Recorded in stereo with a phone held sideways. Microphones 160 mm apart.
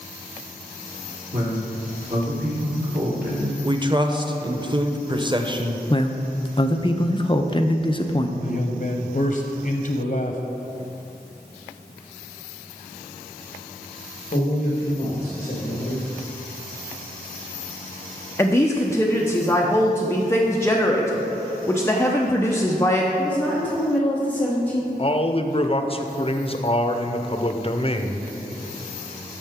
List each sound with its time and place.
1.3 s a man speaking: 90° right, 3 m
3.6 s a man speaking: 30° right (ahead or behind), 0.7 m
5.9 s a man speaking: 30° left (ahead or behind), 0.6 m
8.4 s a man speaking: 60° left (ahead or behind), 0.6 m
14.3 s a man speaking: 50° left (ahead or behind), 1.5 m
18.4 s a woman speaking: 15° left (ahead or behind), 0.7 m
23.2 s a woman speaking: 10° left (ahead or behind), 1.1 m
25.0 s a man speaking: 35° left (ahead or behind), 0.6 m